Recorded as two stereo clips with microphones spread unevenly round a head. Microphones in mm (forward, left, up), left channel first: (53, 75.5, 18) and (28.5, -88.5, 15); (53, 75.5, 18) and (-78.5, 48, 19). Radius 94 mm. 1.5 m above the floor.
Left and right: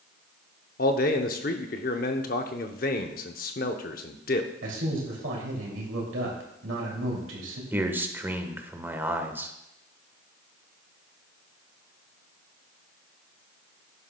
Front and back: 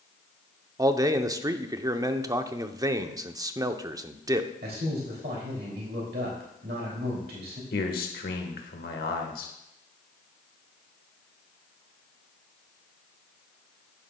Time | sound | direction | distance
0.8 | a man speaking | 125° left | 0.8 m
4.6 | a man speaking | 130° right | 3 m
7.7 | a man speaking | 20° right | 1.4 m